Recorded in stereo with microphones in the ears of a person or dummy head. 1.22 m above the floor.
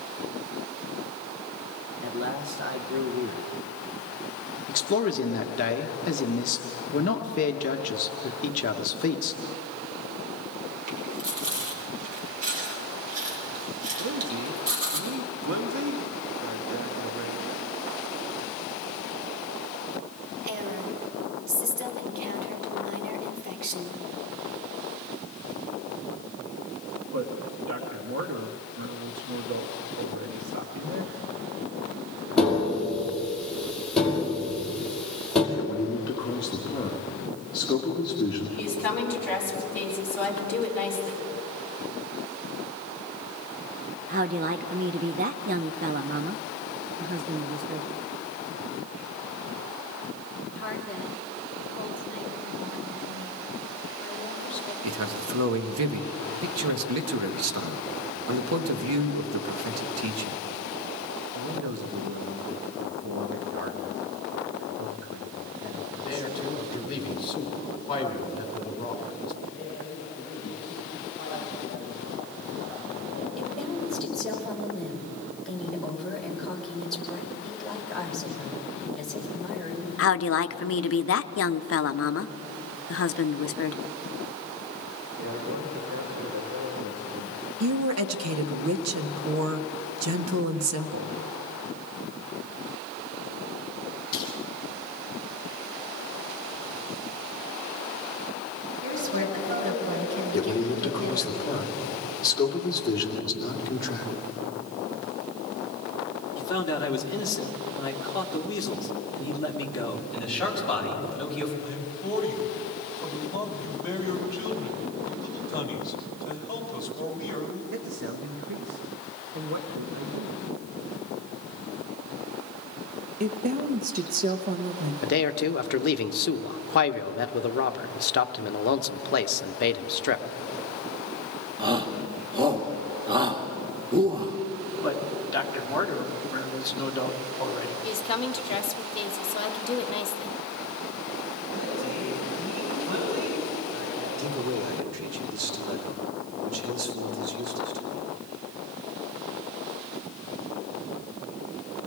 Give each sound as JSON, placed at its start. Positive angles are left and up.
{"t": 2.0, "sound": "a man speaking", "side_deg": -65, "distance_m": 1.1}
{"t": 4.7, "sound": "a man speaking", "side_deg": 50, "distance_m": 1.0}
{"t": 10.9, "sound": "chewing", "side_deg": -45, "distance_m": 5.0}
{"t": 14.0, "sound": "a man speaking", "side_deg": -75, "distance_m": 1.4}
{"t": 20.4, "sound": "a woman speaking", "side_deg": -50, "distance_m": 3.0}
{"t": 27.1, "sound": "a man speaking", "side_deg": -75, "distance_m": 1.4}
{"t": 32.4, "sound": "tapping", "side_deg": 10, "distance_m": 5.0}
{"t": 35.5, "sound": "a man speaking", "side_deg": 30, "distance_m": 1.8}
{"t": 38.6, "sound": "a woman speaking", "side_deg": 15, "distance_m": 9.0}
{"t": 44.1, "sound": "a woman speaking", "side_deg": -45, "distance_m": 0.6}
{"t": 50.5, "sound": "a woman speaking", "side_deg": 10, "distance_m": 4.5}
{"t": 54.8, "sound": "a man speaking", "side_deg": -85, "distance_m": 1.4}
{"t": 61.4, "sound": "a man speaking", "side_deg": -70, "distance_m": 1.8}
{"t": 66.0, "sound": "a man speaking", "side_deg": 35, "distance_m": 4.0}
{"t": 69.5, "sound": "a man speaking", "side_deg": -40, "distance_m": 10.0}
{"t": 73.4, "sound": "a woman speaking", "side_deg": 10, "distance_m": 5.5}
{"t": 80.0, "sound": "a woman speaking", "side_deg": 55, "distance_m": 0.7}
{"t": 85.2, "sound": "a man speaking", "side_deg": -50, "distance_m": 3.0}
{"t": 87.6, "sound": "a woman speaking", "side_deg": -85, "distance_m": 1.3}
{"t": 94.1, "sound": "a splash", "side_deg": 30, "distance_m": 6.5}
{"t": 98.8, "sound": "a woman speaking", "side_deg": -40, "distance_m": 7.5}
{"t": 100.3, "sound": "a man speaking", "side_deg": 25, "distance_m": 2.5}
{"t": 106.4, "sound": "a man speaking", "side_deg": 25, "distance_m": 2.5}
{"t": 110.1, "sound": "a man speaking", "side_deg": 10, "distance_m": 7.5}
{"t": 111.6, "sound": "a man speaking", "side_deg": 25, "distance_m": 6.0}
{"t": 117.7, "sound": "a man speaking", "side_deg": -60, "distance_m": 1.2}
{"t": 123.2, "sound": "a woman speaking", "side_deg": -50, "distance_m": 0.9}
{"t": 125.0, "sound": "a man speaking", "side_deg": 60, "distance_m": 1.0}
{"t": 131.6, "sound": "a shout", "side_deg": -30, "distance_m": 1.3}
{"t": 134.8, "sound": "a man speaking", "side_deg": 25, "distance_m": 2.5}
{"t": 137.8, "sound": "a woman speaking", "side_deg": 35, "distance_m": 1.6}
{"t": 141.5, "sound": "a man speaking", "side_deg": -60, "distance_m": 9.5}
{"t": 144.2, "sound": "a man speaking", "side_deg": -80, "distance_m": 2.5}